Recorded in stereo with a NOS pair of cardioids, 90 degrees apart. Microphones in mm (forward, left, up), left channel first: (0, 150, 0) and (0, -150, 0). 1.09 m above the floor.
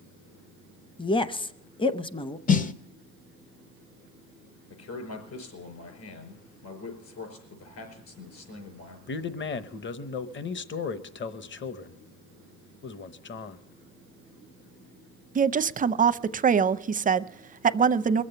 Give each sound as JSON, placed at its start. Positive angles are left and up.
{"t": 1.0, "sound": "a woman speaking", "azimuth_deg": 15, "distance_m": 0.7}
{"t": 2.5, "sound": "a snare drum", "azimuth_deg": 30, "distance_m": 0.6}
{"t": 4.7, "sound": "a man speaking", "azimuth_deg": 65, "distance_m": 5.0}
{"t": 9.1, "sound": "a man speaking", "azimuth_deg": 40, "distance_m": 0.9}
{"t": 15.3, "sound": "a woman speaking", "azimuth_deg": -25, "distance_m": 0.5}